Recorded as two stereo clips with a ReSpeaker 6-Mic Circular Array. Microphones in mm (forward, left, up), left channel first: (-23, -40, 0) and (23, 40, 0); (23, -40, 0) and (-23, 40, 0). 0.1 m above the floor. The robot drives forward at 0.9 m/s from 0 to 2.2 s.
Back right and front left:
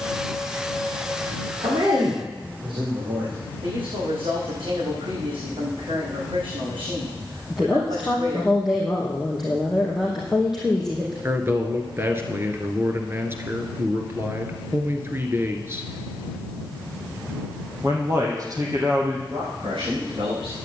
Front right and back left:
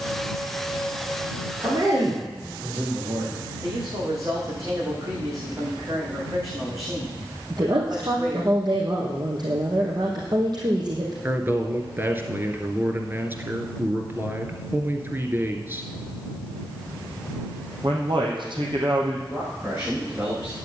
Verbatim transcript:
Come in. It's in the word. The useful result obtainable could be used from the current recreational machine. You can look forward the whole day long, one to another, about twenty trees even. Arabella looked bashfully at her lord and master, who replied, only three days. When light, take it out in rock crushing develops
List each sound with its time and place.
1.6 s a man speaking: 65° left, 4.5 m; by 3.3 s 70° left, 4.5 m
3.6 s a man speaking: 70° left, 8.5 m
7.5 s a woman speaking: 145° left, 3 m
11.2 s a man speaking: 85° left, 1.7 m
17.8 s a man speaking: 105° left, 4.5 m
19.3 s a man speaking: 50° left, 7.5 m